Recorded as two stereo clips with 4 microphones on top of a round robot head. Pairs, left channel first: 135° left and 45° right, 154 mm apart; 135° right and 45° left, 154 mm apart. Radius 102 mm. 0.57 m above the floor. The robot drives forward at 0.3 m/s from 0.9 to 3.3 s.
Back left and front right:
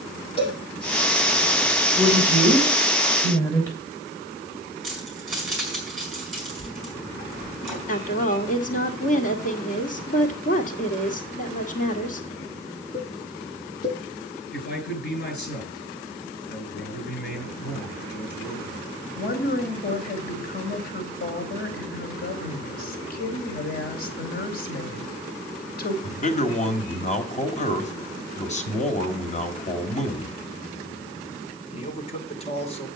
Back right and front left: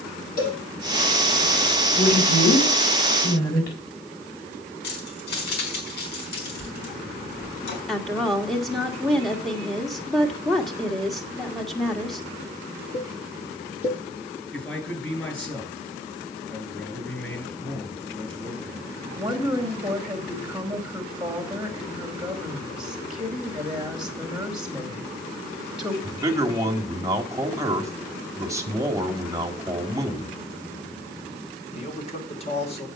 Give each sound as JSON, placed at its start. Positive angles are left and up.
{"t": 0.4, "sound": "a cowbell", "azimuth_deg": -170, "distance_m": 7.5}
{"t": 1.9, "sound": "a woman speaking", "azimuth_deg": -150, "distance_m": 3.5}
{"t": 4.8, "sound": "keys jangling", "azimuth_deg": -140, "distance_m": 5.0}
{"t": 7.9, "sound": "a woman speaking", "azimuth_deg": 135, "distance_m": 2.0}
{"t": 12.9, "sound": "a pop", "azimuth_deg": 170, "distance_m": 6.5}
{"t": 14.5, "sound": "a man speaking", "azimuth_deg": 145, "distance_m": 5.0}
{"t": 19.1, "sound": "a woman speaking", "azimuth_deg": 130, "distance_m": 2.0}
{"t": 26.0, "sound": "a man speaking", "azimuth_deg": 110, "distance_m": 1.7}
{"t": 31.7, "sound": "a man speaking", "azimuth_deg": 180, "distance_m": 3.0}